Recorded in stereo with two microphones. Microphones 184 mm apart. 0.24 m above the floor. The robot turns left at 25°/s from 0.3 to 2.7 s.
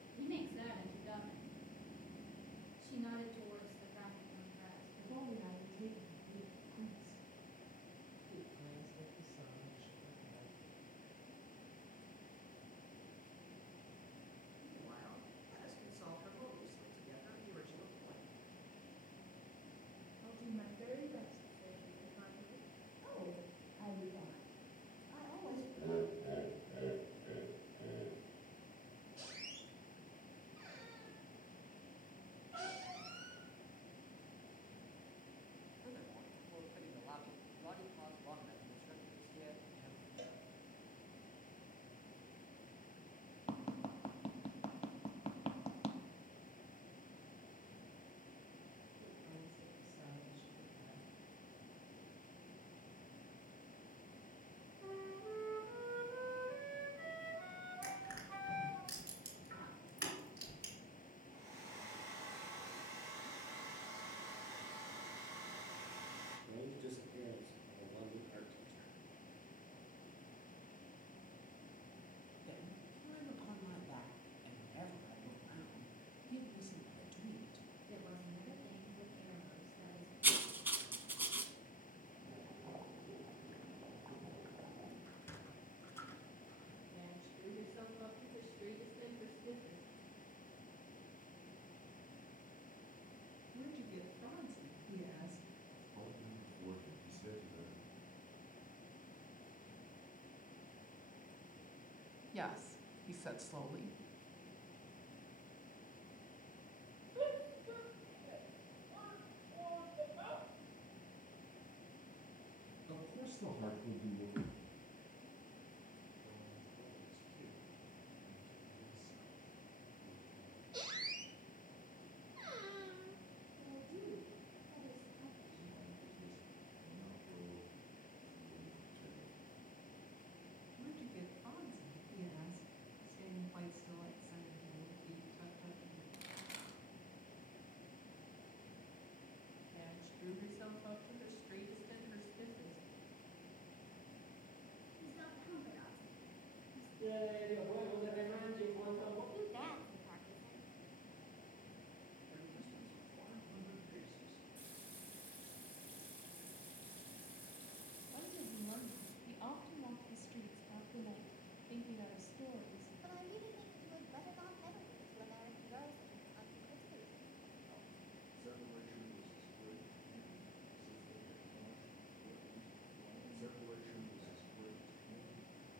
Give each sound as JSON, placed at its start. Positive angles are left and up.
{"t": 0.1, "sound": "a woman speaking", "side_deg": -70, "distance_m": 4.0}
{"t": 5.0, "sound": "a woman speaking", "side_deg": -55, "distance_m": 5.5}
{"t": 8.3, "sound": "a woman speaking", "side_deg": -40, "distance_m": 6.0}
{"t": 14.6, "sound": "a man speaking", "side_deg": 0, "distance_m": 4.0}
{"t": 20.2, "sound": "a woman speaking", "side_deg": -30, "distance_m": 5.0}
{"t": 23.0, "sound": "a woman speaking", "side_deg": 15, "distance_m": 1.4}
{"t": 25.8, "sound": "laughter", "side_deg": 25, "distance_m": 1.4}
{"t": 29.2, "sound": "a squeak", "side_deg": -10, "distance_m": 2.5}
{"t": 32.5, "sound": "a cat meowing", "side_deg": -25, "distance_m": 5.0}
{"t": 35.8, "sound": "a man speaking", "side_deg": 10, "distance_m": 1.6}
{"t": 40.2, "sound": "a cowbell", "side_deg": -65, "distance_m": 1.2}
{"t": 43.5, "sound": "tapping", "side_deg": 30, "distance_m": 0.7}
{"t": 49.0, "sound": "a woman speaking", "side_deg": -70, "distance_m": 5.5}
{"t": 54.8, "sound": "a flute", "side_deg": 5, "distance_m": 2.5}
{"t": 57.8, "sound": "crushing", "side_deg": -60, "distance_m": 3.0}
{"t": 61.3, "sound": "a hair dryer", "side_deg": -15, "distance_m": 3.0}
{"t": 66.5, "sound": "a man speaking", "side_deg": -65, "distance_m": 3.5}
{"t": 72.5, "sound": "a woman speaking", "side_deg": 25, "distance_m": 1.6}
{"t": 77.9, "sound": "a woman speaking", "side_deg": -20, "distance_m": 3.5}
{"t": 80.2, "sound": "writing", "side_deg": -10, "distance_m": 0.9}
{"t": 82.1, "sound": "boiling", "side_deg": -15, "distance_m": 1.7}
{"t": 85.0, "sound": "a sliding door", "side_deg": 15, "distance_m": 0.7}
{"t": 86.9, "sound": "a woman speaking", "side_deg": -15, "distance_m": 3.5}
{"t": 93.5, "sound": "a woman speaking", "side_deg": -60, "distance_m": 4.0}
{"t": 96.0, "sound": "a man speaking", "side_deg": -30, "distance_m": 2.5}
{"t": 102.3, "sound": "a woman speaking", "side_deg": 0, "distance_m": 1.1}
{"t": 107.2, "sound": "a shout", "side_deg": -25, "distance_m": 1.6}
{"t": 112.9, "sound": "a man speaking", "side_deg": 65, "distance_m": 2.5}
{"t": 114.4, "sound": "a thud", "side_deg": -10, "distance_m": 1.6}
{"t": 116.2, "sound": "a man speaking", "side_deg": -45, "distance_m": 5.5}
{"t": 120.7, "sound": "a squeak", "side_deg": -20, "distance_m": 0.9}
{"t": 123.6, "sound": "a woman speaking", "side_deg": -70, "distance_m": 3.0}
{"t": 125.4, "sound": "a man speaking", "side_deg": -60, "distance_m": 3.5}
{"t": 130.8, "sound": "a woman speaking", "side_deg": -10, "distance_m": 2.5}
{"t": 136.1, "sound": "a pop", "side_deg": 45, "distance_m": 1.5}
{"t": 139.7, "sound": "a woman speaking", "side_deg": 15, "distance_m": 1.8}
{"t": 145.0, "sound": "a woman speaking", "side_deg": 55, "distance_m": 3.5}
{"t": 147.0, "sound": "laughter", "side_deg": -50, "distance_m": 4.0}
{"t": 149.3, "sound": "a woman speaking", "side_deg": 5, "distance_m": 1.7}
{"t": 152.3, "sound": "a man speaking", "side_deg": -20, "distance_m": 6.5}
{"t": 154.6, "sound": "a running tap", "side_deg": -10, "distance_m": 2.0}
{"t": 158.1, "sound": "a woman speaking", "side_deg": 35, "distance_m": 1.4}
{"t": 163.0, "sound": "a woman speaking", "side_deg": -20, "distance_m": 1.1}
{"t": 168.3, "sound": "a man speaking", "side_deg": -10, "distance_m": 5.0}
{"t": 173.3, "sound": "a man speaking", "side_deg": -30, "distance_m": 6.0}